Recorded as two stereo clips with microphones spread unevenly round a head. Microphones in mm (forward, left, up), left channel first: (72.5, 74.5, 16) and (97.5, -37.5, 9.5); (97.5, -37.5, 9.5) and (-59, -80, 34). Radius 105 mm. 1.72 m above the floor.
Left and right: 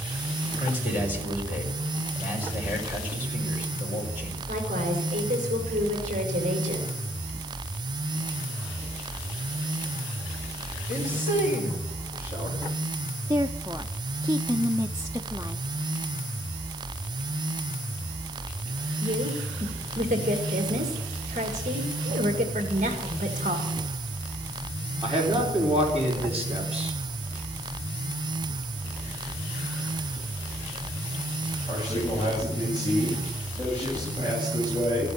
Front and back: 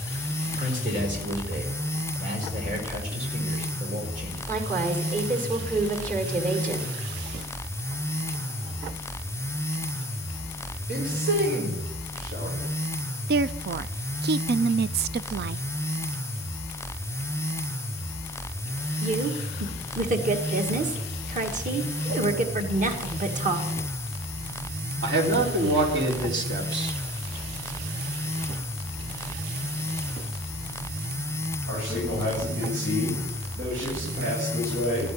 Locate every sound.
0.4 s a man speaking: 140° left, 4.5 m
4.5 s a woman speaking: 130° right, 4.5 m
10.9 s a man speaking: 145° left, 5.5 m
13.3 s a woman speaking: 155° right, 0.6 m
19.0 s a woman speaking: 125° right, 2 m
25.0 s a man speaking: 160° right, 4.5 m
31.7 s a man speaking: 170° left, 8.5 m